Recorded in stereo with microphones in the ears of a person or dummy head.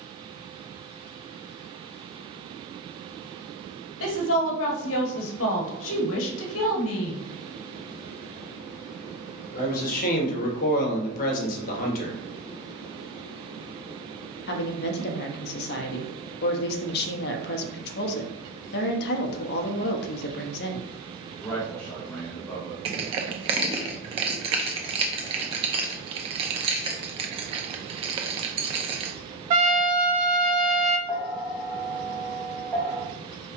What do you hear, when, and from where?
4.0 s a woman speaking: 70° left (ahead or behind), 1.1 m
9.5 s a man speaking: 45° left (ahead or behind), 1.2 m
14.5 s a woman speaking: 55° left (ahead or behind), 0.8 m
21.4 s a man speaking: 5° left (ahead or behind), 1.1 m
22.9 s crushing: 35° right (ahead or behind), 0.8 m
29.5 s a trumpet: 40° right (ahead or behind), 0.5 m
31.1 s a bell: 5° left (ahead or behind), 1.5 m